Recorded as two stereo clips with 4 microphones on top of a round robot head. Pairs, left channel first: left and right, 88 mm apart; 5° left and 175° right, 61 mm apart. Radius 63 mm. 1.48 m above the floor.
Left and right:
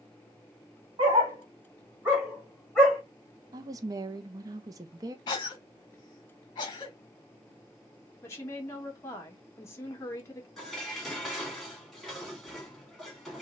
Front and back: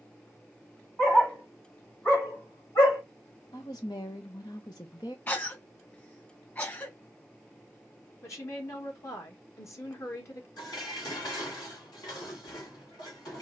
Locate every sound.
1.0 s a dog barking: 80° right, 1.7 m; by 3.0 s 15° left, 1.6 m
3.5 s a woman speaking: 50° right, 0.6 m
5.3 s a cough: 55° left, 1.8 m
8.2 s a woman speaking: 35° left, 1.5 m
10.6 s dishes clattering: 5° left, 1.9 m